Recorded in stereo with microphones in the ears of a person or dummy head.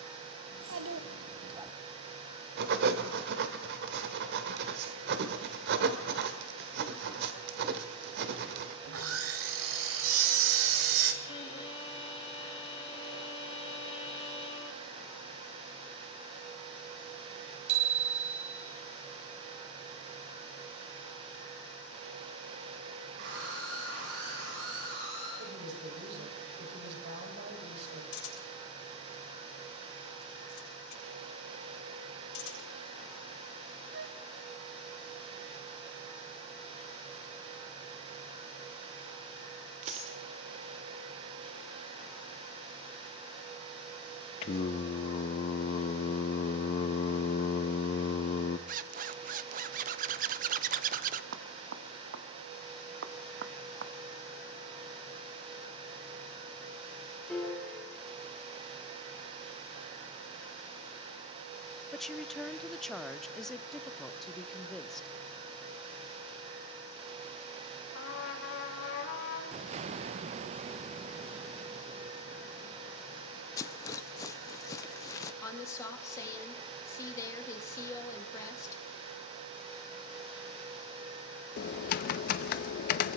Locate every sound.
0.5 s a child speaking: 85° right, 1.6 m; by 1.7 s 5° right (ahead or behind), 0.6 m
2.6 s writing: 55° right (ahead or behind), 1.6 m
8.8 s sawing: 65° right (ahead or behind), 2 m
11.2 s a violin: 35° left (ahead or behind), 2.5 m
17.7 s a bicycle bell: 65° right (ahead or behind), 6 m
23.2 s a scream: 65° right (ahead or behind), 8 m
25.4 s a woman speaking: 60° right (ahead or behind), 6 m
28.1 s a camera shutter: 70° left (ahead or behind), 8 m
33.9 s a flute: 60° right (ahead or behind), 1.1 m
39.8 s a dropped coin: 30° right (ahead or behind), 1.0 m
44.4 s singing: 30° left (ahead or behind), 0.6 m
48.7 s a zipper: 40° right (ahead or behind), 0.6 m
51.3 s knocking: 60° right (ahead or behind), 1.0 m
57.3 s a piano: 5° left (ahead or behind), 5.5 m
61.9 s a woman speaking: centre (ahead or behind), 0.6 m
67.9 s a trumpet: 75° left (ahead or behind), 7 m
69.5 s an explosion: 35° right (ahead or behind), 0.5 m
73.6 s a rattle: 15° left (ahead or behind), 0.7 m
75.4 s a woman speaking: 20° left (ahead or behind), 2.0 m
81.6 s typing on a keyboard: 55° left (ahead or behind), 0.8 m